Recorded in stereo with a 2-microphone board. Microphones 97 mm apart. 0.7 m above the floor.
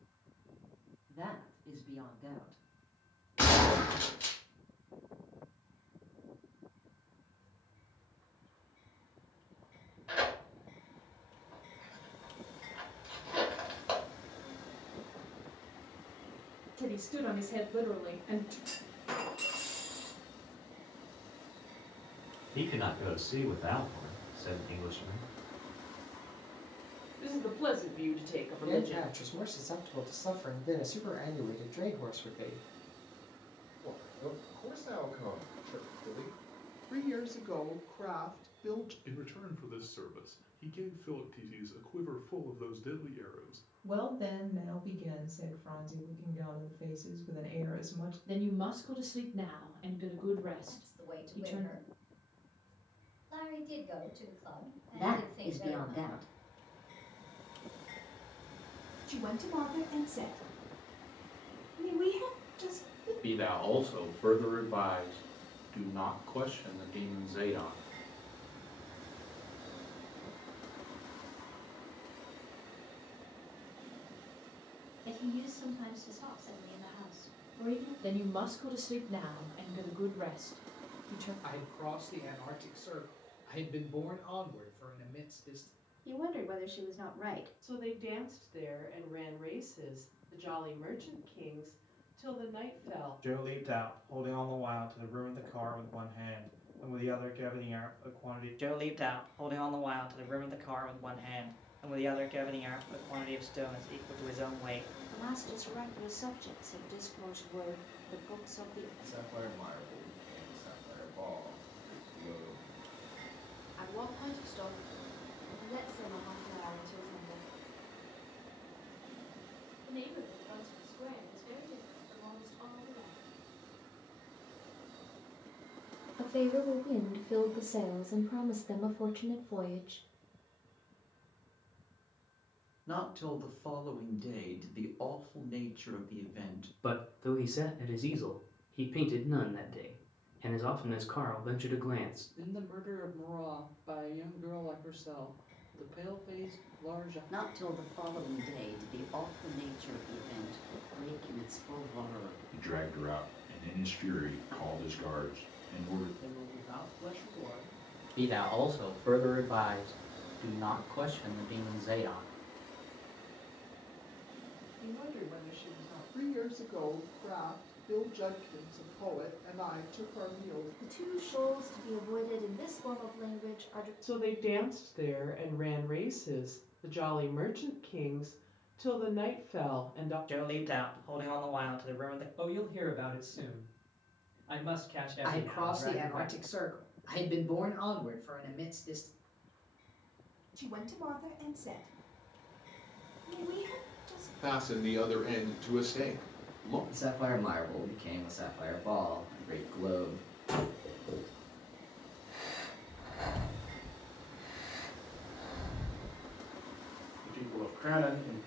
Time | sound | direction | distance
1.1 | a woman speaking | 20° right (ahead or behind) | 0.7 m
3.4 | a gunshot | 20° left (ahead or behind) | 1.0 m
10.1 | tearing paper | 15° right (ahead or behind) | 1.2 m
16.8 | a woman speaking | 20° right (ahead or behind) | 1.2 m
18.6 | a clunk | 5° right (ahead or behind) | 1.0 m
22.5 | a man speaking | 30° right (ahead or behind) | 1.8 m
27.2 | a woman speaking | 20° left (ahead or behind) | 0.6 m
28.6 | a man speaking | 35° left (ahead or behind) | 0.8 m
33.8 | a man speaking | 50° right (ahead or behind) | 1.4 m
36.9 | a woman speaking | centre (ahead or behind) | 0.5 m
39.0 | a man speaking | 25° left (ahead or behind) | 0.6 m
43.8 | a woman speaking | 45° right (ahead or behind) | 0.8 m
48.3 | a woman speaking | 35° right (ahead or behind) | 0.8 m
50.7 | a woman speaking | 40° right (ahead or behind) | 1.7 m
54.9 | a woman speaking | 10° left (ahead or behind) | 1.4 m
59.1 | a woman speaking | 35° right (ahead or behind) | 0.9 m
63.2 | a man speaking | 15° left (ahead or behind) | 0.9 m
75.0 | a woman speaking | 40° right (ahead or behind) | 1.7 m
78.0 | a woman speaking | 35° right (ahead or behind) | 1.1 m
81.4 | a man speaking | 15° left (ahead or behind) | 0.7 m
86.0 | a woman speaking | 35° right (ahead or behind) | 2.0 m
87.6 | a woman speaking | 35° right (ahead or behind) | 1.7 m
93.2 | a man speaking | 25° right (ahead or behind) | 1.7 m
98.6 | a man speaking | 5° right (ahead or behind) | 0.6 m
105.1 | a woman speaking | 30° left (ahead or behind) | 0.5 m
109.0 | a man speaking | 50° right (ahead or behind) | 1.1 m
113.8 | a woman speaking | 20° left (ahead or behind) | 0.8 m
119.9 | a woman speaking | 65° right (ahead or behind) | 1.4 m
126.2 | a woman speaking | 25° left (ahead or behind) | 1.0 m
132.9 | a woman speaking | 15° left (ahead or behind) | 0.8 m
136.8 | a man speaking | 25° left (ahead or behind) | 0.6 m
142.3 | a woman speaking | 35° right (ahead or behind) | 1.2 m
147.3 | a woman speaking | 10° right (ahead or behind) | 0.8 m
152.5 | a man speaking | 25° left (ahead or behind) | 1.1 m
156.2 | a man speaking | 20° left (ahead or behind) | 1.4 m
158.2 | a man speaking | 30° right (ahead or behind) | 0.7 m
164.8 | a woman speaking | 35° right (ahead or behind) | 1.7 m
166.1 | a woman speaking | 20° left (ahead or behind) | 1.2 m
170.8 | a woman speaking | 15° left (ahead or behind) | 0.9 m
174.0 | a woman speaking | 30° left (ahead or behind) | 0.6 m
180.3 | a man speaking | 20° left (ahead or behind) | 0.8 m
182.4 | a man speaking | 50° right (ahead or behind) | 1.0 m
185.2 | a man speaking | 25° left (ahead or behind) | 1.3 m
190.6 | a woman speaking | 40° right (ahead or behind) | 0.8 m
194.4 | a man speaking | centre (ahead or behind) | 0.7 m
196.9 | a man speaking | 25° right (ahead or behind) | 1.1 m
200.5 | breathing | 5° right (ahead or behind) | 1.1 m
207.2 | a man speaking | 15° right (ahead or behind) | 1.2 m